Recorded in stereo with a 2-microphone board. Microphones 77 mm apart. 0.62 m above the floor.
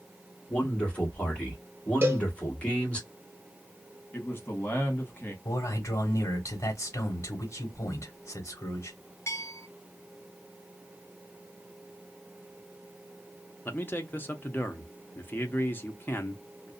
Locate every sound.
0.5 s a man speaking: 20° left (ahead or behind), 1.2 m
2.0 s a cowbell: 30° right (ahead or behind), 1.0 m
4.1 s a man speaking: 30° left (ahead or behind), 1.2 m
5.5 s a man speaking: 45° left (ahead or behind), 1.3 m
9.3 s a bell: 40° left (ahead or behind), 0.6 m
13.7 s a man speaking: 30° left (ahead or behind), 0.6 m